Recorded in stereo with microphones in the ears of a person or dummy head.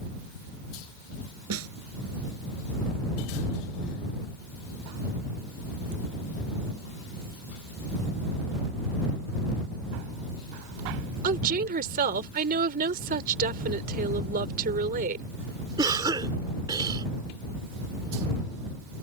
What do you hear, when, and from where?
1.5 s a snare drum: 70° right (ahead or behind)
11.2 s a woman speaking: 40° right (ahead or behind)
15.8 s a cough: 20° right (ahead or behind)